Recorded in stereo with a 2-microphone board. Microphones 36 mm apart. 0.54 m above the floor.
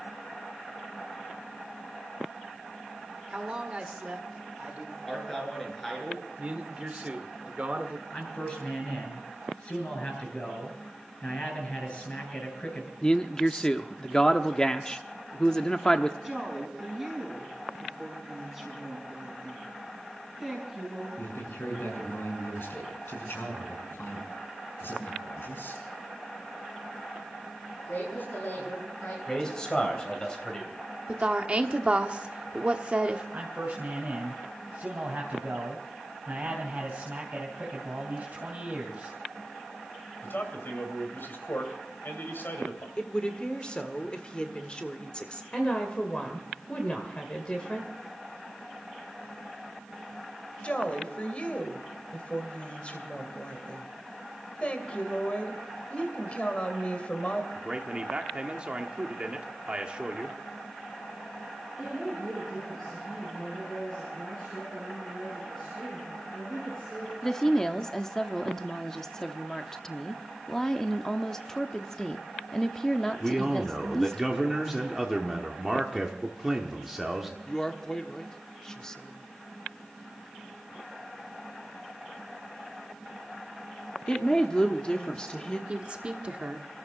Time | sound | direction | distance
3.3 | a man speaking | 20° right (ahead or behind) | 2 m
5.0 | a man speaking | 10° left (ahead or behind) | 6.5 m
6.4 | a man speaking | 35° right (ahead or behind) | 1.7 m
8.1 | a man speaking | 30° left (ahead or behind) | 7 m
13.0 | a man speaking | 25° left (ahead or behind) | 0.7 m
16.2 | a woman speaking | 5° right (ahead or behind) | 5.5 m
21.2 | a man speaking | 75° left (ahead or behind) | 6 m
27.9 | a woman speaking | 55° left (ahead or behind) | 9 m
29.3 | a man speaking | 20° left (ahead or behind) | 3.5 m
31.1 | a woman speaking | 30° right (ahead or behind) | 1.0 m
33.3 | a man speaking | 40° right (ahead or behind) | 3 m
40.2 | a man speaking | 70° left (ahead or behind) | 3 m
43.0 | a woman speaking | 30° left (ahead or behind) | 1.5 m
45.5 | a woman speaking | 30° left (ahead or behind) | 1.9 m
50.6 | a woman speaking | 35° left (ahead or behind) | 2.5 m
57.5 | a man speaking | 25° right (ahead or behind) | 1.3 m
61.8 | a woman speaking | 15° left (ahead or behind) | 9.5 m
67.2 | a woman speaking | 15° left (ahead or behind) | 0.8 m
73.2 | a man speaking | 5° right (ahead or behind) | 1.4 m
77.5 | a man speaking | 20° left (ahead or behind) | 1.1 m
84.1 | a woman speaking | 25° left (ahead or behind) | 1.0 m
85.7 | a woman speaking | 30° right (ahead or behind) | 1.4 m